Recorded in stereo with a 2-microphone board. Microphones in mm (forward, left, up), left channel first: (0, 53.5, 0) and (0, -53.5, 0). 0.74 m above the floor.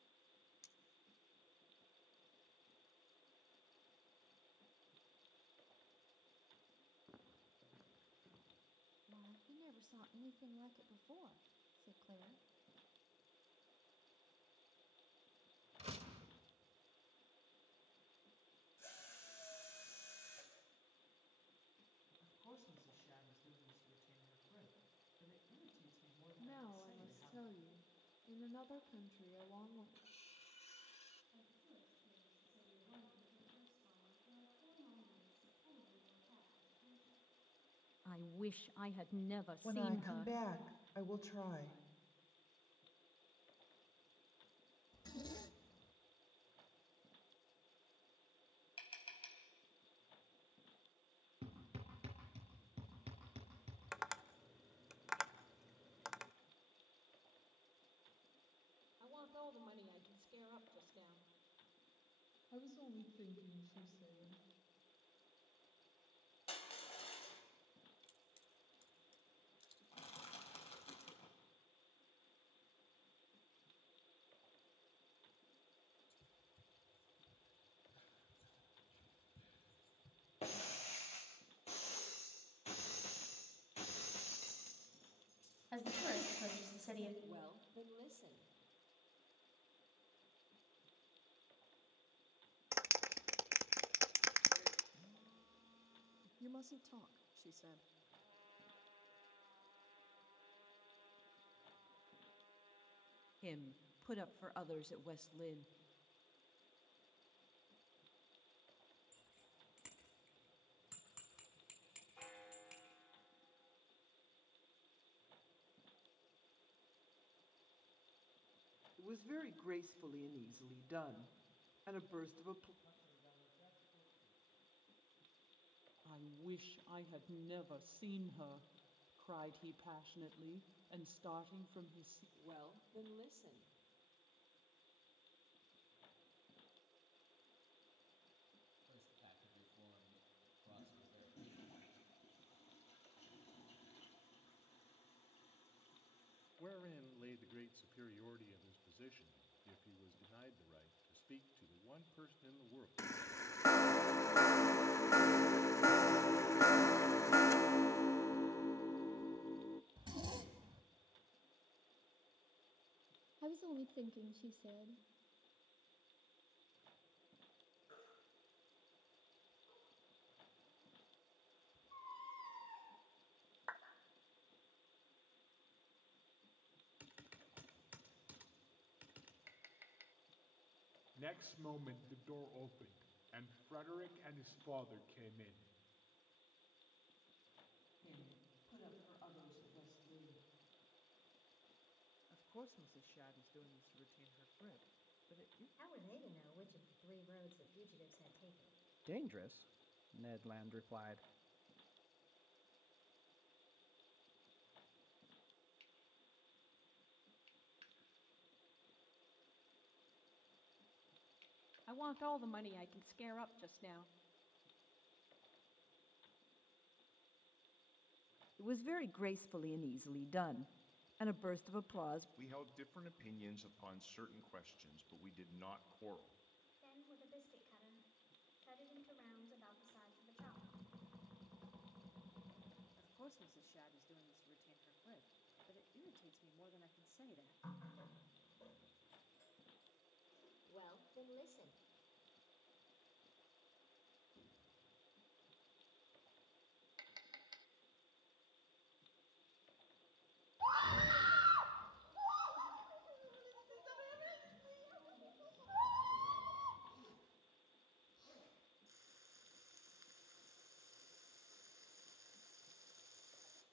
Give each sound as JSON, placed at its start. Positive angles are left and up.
{"t": 0.6, "sound": "cutlery clinking", "side_deg": 30, "distance_m": 0.7}
{"t": 7.1, "sound": "footsteps", "side_deg": -10, "distance_m": 5.5}
{"t": 9.1, "sound": "a woman speaking", "side_deg": -45, "distance_m": 1.3}
{"t": 15.8, "sound": "a door slam", "side_deg": -80, "distance_m": 2.5}
{"t": 18.8, "sound": "a drill", "side_deg": 25, "distance_m": 6.0}
{"t": 22.2, "sound": "a woman speaking", "side_deg": 25, "distance_m": 6.0}
{"t": 26.4, "sound": "a woman speaking", "side_deg": 30, "distance_m": 1.3}
{"t": 29.9, "sound": "cutlery clinking", "side_deg": 75, "distance_m": 1.0}
{"t": 31.3, "sound": "a woman speaking", "side_deg": -35, "distance_m": 7.5}
{"t": 38.0, "sound": "a woman speaking", "side_deg": 15, "distance_m": 0.6}
{"t": 39.6, "sound": "a woman speaking", "side_deg": 30, "distance_m": 2.5}
{"t": 44.9, "sound": "a zipper", "side_deg": 40, "distance_m": 0.8}
{"t": 48.8, "sound": "tapping", "side_deg": 60, "distance_m": 3.5}
{"t": 51.4, "sound": "hammering", "side_deg": -80, "distance_m": 5.0}
{"t": 53.9, "sound": "tapping", "side_deg": -5, "distance_m": 0.6}
{"t": 59.0, "sound": "a woman speaking", "side_deg": -55, "distance_m": 3.5}
{"t": 62.5, "sound": "a woman speaking", "side_deg": 40, "distance_m": 3.5}
{"t": 66.5, "sound": "crushing", "side_deg": 65, "distance_m": 3.5}
{"t": 68.0, "sound": "crushing", "side_deg": -65, "distance_m": 3.0}
{"t": 69.9, "sound": "crushing", "side_deg": 70, "distance_m": 5.0}
{"t": 76.1, "sound": "whispering", "side_deg": 65, "distance_m": 9.5}
{"t": 80.4, "sound": "breaking glass", "side_deg": 85, "distance_m": 5.5}
{"t": 85.7, "sound": "a woman speaking", "side_deg": 0, "distance_m": 6.0}
{"t": 87.2, "sound": "a woman speaking", "side_deg": -65, "distance_m": 1.7}
{"t": 92.7, "sound": "a clap", "side_deg": -25, "distance_m": 0.6}
{"t": 94.9, "sound": "a phone buzzing", "side_deg": -30, "distance_m": 2.5}
{"t": 96.4, "sound": "a woman speaking", "side_deg": -30, "distance_m": 1.1}
{"t": 98.2, "sound": "a trumpet", "side_deg": -70, "distance_m": 3.0}
{"t": 103.4, "sound": "a woman speaking", "side_deg": 5, "distance_m": 1.0}
{"t": 109.1, "sound": "a bicycle bell", "side_deg": -5, "distance_m": 4.5}
{"t": 112.2, "sound": "a bell", "side_deg": 10, "distance_m": 2.0}
{"t": 119.0, "sound": "a woman speaking", "side_deg": -15, "distance_m": 1.4}
{"t": 122.8, "sound": "a man speaking", "side_deg": 80, "distance_m": 5.5}
{"t": 126.0, "sound": "a woman speaking", "side_deg": -55, "distance_m": 1.1}
{"t": 132.3, "sound": "a woman speaking", "side_deg": -65, "distance_m": 2.0}
{"t": 138.9, "sound": "a man speaking", "side_deg": -70, "distance_m": 4.5}
{"t": 140.7, "sound": "a toilet flushing", "side_deg": 80, "distance_m": 5.5}
{"t": 146.6, "sound": "a man speaking", "side_deg": 15, "distance_m": 1.3}
{"t": 153.0, "sound": "a chime", "side_deg": 30, "distance_m": 0.5}
{"t": 160.0, "sound": "a zipper", "side_deg": -50, "distance_m": 1.5}
{"t": 163.4, "sound": "a woman speaking", "side_deg": -50, "distance_m": 0.9}
{"t": 167.9, "sound": "a baby crying", "side_deg": 50, "distance_m": 5.5}
{"t": 173.7, "sound": "a clap", "side_deg": -20, "distance_m": 1.7}
{"t": 177.0, "sound": "typing on a keyboard", "side_deg": -15, "distance_m": 2.5}
{"t": 179.5, "sound": "tapping", "side_deg": -20, "distance_m": 0.6}
{"t": 181.2, "sound": "a man speaking", "side_deg": -15, "distance_m": 1.9}
{"t": 188.0, "sound": "a woman speaking", "side_deg": 55, "distance_m": 5.5}
{"t": 192.3, "sound": "a woman speaking", "side_deg": 20, "distance_m": 1.1}
{"t": 195.8, "sound": "a woman speaking", "side_deg": 20, "distance_m": 3.0}
{"t": 199.1, "sound": "a man speaking", "side_deg": -20, "distance_m": 0.5}
{"t": 205.8, "sound": "cutlery clinking", "side_deg": -75, "distance_m": 2.0}
{"t": 211.9, "sound": "a woman speaking", "side_deg": 15, "distance_m": 1.0}
{"t": 218.6, "sound": "a woman speaking", "side_deg": 15, "distance_m": 0.5}
{"t": 222.4, "sound": "a man speaking", "side_deg": 5, "distance_m": 1.0}
{"t": 226.8, "sound": "a woman speaking", "side_deg": 5, "distance_m": 4.0}
{"t": 230.4, "sound": "knocking", "side_deg": -15, "distance_m": 6.5}
{"t": 233.0, "sound": "a woman speaking", "side_deg": 25, "distance_m": 1.4}
{"t": 237.6, "sound": "a running tap", "side_deg": 25, "distance_m": 2.0}
{"t": 240.7, "sound": "a woman speaking", "side_deg": 75, "distance_m": 2.0}
{"t": 244.3, "sound": "a cupboard door", "side_deg": 75, "distance_m": 10.0}
{"t": 247.0, "sound": "tapping", "side_deg": -40, "distance_m": 0.7}
{"t": 250.6, "sound": "a scream", "side_deg": -50, "distance_m": 3.0}
{"t": 256.9, "sound": "a zipper", "side_deg": 40, "distance_m": 7.0}
{"t": 258.9, "sound": "frying", "side_deg": -30, "distance_m": 1.5}